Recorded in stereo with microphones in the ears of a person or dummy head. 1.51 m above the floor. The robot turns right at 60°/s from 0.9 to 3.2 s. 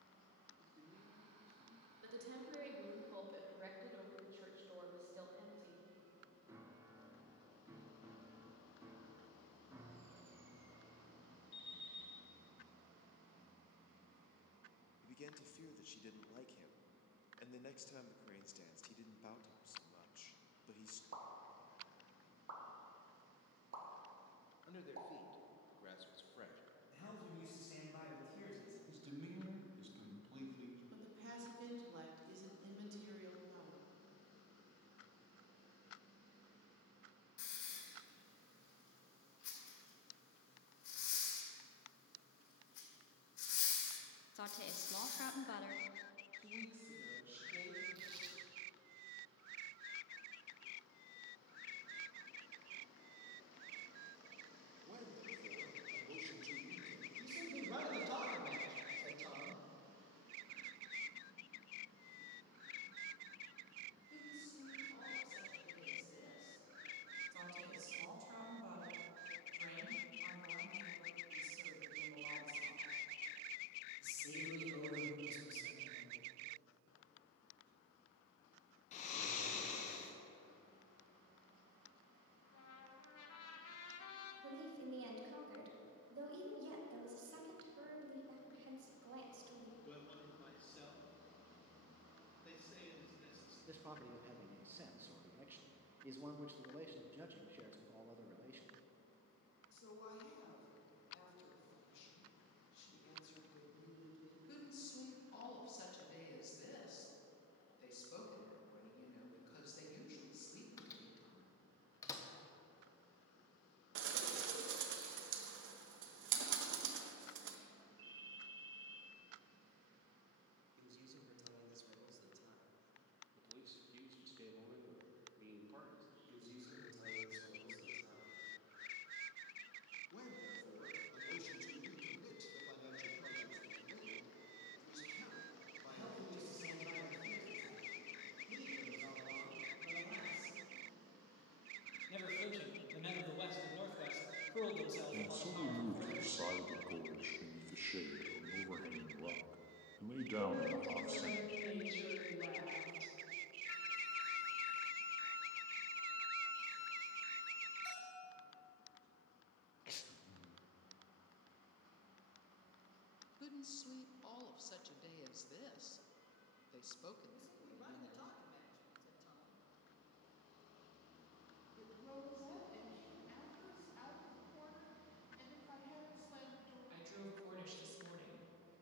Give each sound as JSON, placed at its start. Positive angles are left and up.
{"t": 0.6, "sound": "a man speaking", "azimuth_deg": -25, "distance_m": 1.2}
{"t": 2.0, "sound": "a woman speaking", "azimuth_deg": -85, "distance_m": 1.9}
{"t": 6.5, "sound": "a piano", "side_deg": -10, "distance_m": 0.5}
{"t": 11.5, "sound": "an alarm clock", "side_deg": 70, "distance_m": 4.0}
{"t": 15.0, "sound": "a man speaking", "side_deg": 45, "distance_m": 0.5}
{"t": 21.1, "sound": "a pop", "side_deg": -70, "distance_m": 1.4}
{"t": 24.7, "sound": "a man speaking", "side_deg": 35, "distance_m": 0.9}
{"t": 26.9, "sound": "a man speaking", "side_deg": 55, "distance_m": 1.5}
{"t": 28.9, "sound": "a man speaking", "side_deg": -25, "distance_m": 1.2}
{"t": 30.9, "sound": "a woman speaking", "side_deg": -60, "distance_m": 1.1}
{"t": 37.4, "sound": "a hiss", "side_deg": 70, "distance_m": 2.5}
{"t": 44.4, "sound": "a woman speaking", "side_deg": 55, "distance_m": 0.6}
{"t": 46.4, "sound": "a woman speaking", "side_deg": -10, "distance_m": 2.5}
{"t": 47.9, "sound": "tearing paper", "side_deg": -30, "distance_m": 1.4}
{"t": 54.9, "sound": "a man speaking", "side_deg": -45, "distance_m": 1.1}
{"t": 57.2, "sound": "a man speaking", "side_deg": -20, "distance_m": 1.8}
{"t": 64.1, "sound": "a woman speaking", "side_deg": 45, "distance_m": 3.0}
{"t": 67.3, "sound": "a woman speaking", "side_deg": -85, "distance_m": 2.5}
{"t": 74.0, "sound": "a man speaking", "side_deg": 85, "distance_m": 2.5}
{"t": 78.9, "sound": "snoring", "side_deg": 40, "distance_m": 1.1}
{"t": 82.5, "sound": "a trumpet", "side_deg": 80, "distance_m": 1.2}
{"t": 84.4, "sound": "a woman speaking", "side_deg": -70, "distance_m": 1.9}
{"t": 89.8, "sound": "a man speaking", "side_deg": 5, "distance_m": 2.0}
{"t": 93.7, "sound": "a man speaking", "side_deg": -15, "distance_m": 0.8}
{"t": 99.7, "sound": "a woman speaking", "side_deg": 65, "distance_m": 2.0}
{"t": 104.5, "sound": "a woman speaking", "side_deg": 55, "distance_m": 2.5}
{"t": 110.8, "sound": "a microwave", "side_deg": 20, "distance_m": 0.9}
{"t": 114.0, "sound": "a bird", "side_deg": -60, "distance_m": 0.7}
{"t": 118.0, "sound": "a ringtone", "side_deg": -70, "distance_m": 3.0}
{"t": 120.8, "sound": "a man speaking", "side_deg": -75, "distance_m": 1.2}
{"t": 123.3, "sound": "a man speaking", "side_deg": -20, "distance_m": 1.5}
{"t": 126.3, "sound": "a man speaking", "side_deg": -75, "distance_m": 3.5}
{"t": 130.1, "sound": "a man speaking", "side_deg": 70, "distance_m": 1.6}
{"t": 135.8, "sound": "a man speaking", "side_deg": -60, "distance_m": 2.0}
{"t": 142.1, "sound": "a man speaking", "side_deg": 35, "distance_m": 1.7}
{"t": 145.1, "sound": "a man speaking", "side_deg": -10, "distance_m": 0.6}
{"t": 150.4, "sound": "a woman speaking", "side_deg": 35, "distance_m": 3.5}
{"t": 153.7, "sound": "a flute", "side_deg": 10, "distance_m": 3.0}
{"t": 157.8, "sound": "a bell", "side_deg": 55, "distance_m": 2.5}
{"t": 159.9, "sound": "breathing", "side_deg": 50, "distance_m": 0.6}
{"t": 163.4, "sound": "a woman speaking", "side_deg": 25, "distance_m": 0.6}
{"t": 167.3, "sound": "a man speaking", "side_deg": 85, "distance_m": 1.3}
{"t": 171.8, "sound": "a woman speaking", "side_deg": 10, "distance_m": 1.7}
{"t": 176.9, "sound": "a woman speaking", "side_deg": -80, "distance_m": 2.5}